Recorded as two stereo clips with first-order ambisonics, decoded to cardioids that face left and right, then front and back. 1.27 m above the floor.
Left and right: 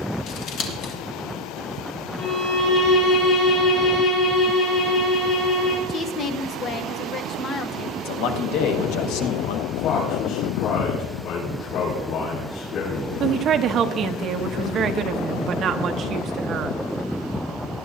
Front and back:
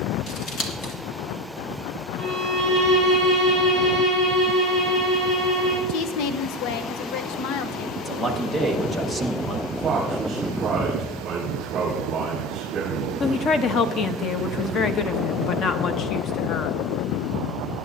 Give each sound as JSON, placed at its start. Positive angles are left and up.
{"t": 0.3, "sound": "scissors", "azimuth_deg": 50, "distance_m": 1.8}
{"t": 2.2, "sound": "a violin", "azimuth_deg": 55, "distance_m": 4.0}
{"t": 5.9, "sound": "a woman speaking", "azimuth_deg": 30, "distance_m": 0.8}
{"t": 8.0, "sound": "a man speaking", "azimuth_deg": 80, "distance_m": 1.3}
{"t": 9.7, "sound": "a man speaking", "azimuth_deg": 130, "distance_m": 4.5}
{"t": 13.2, "sound": "a woman speaking", "azimuth_deg": -40, "distance_m": 0.7}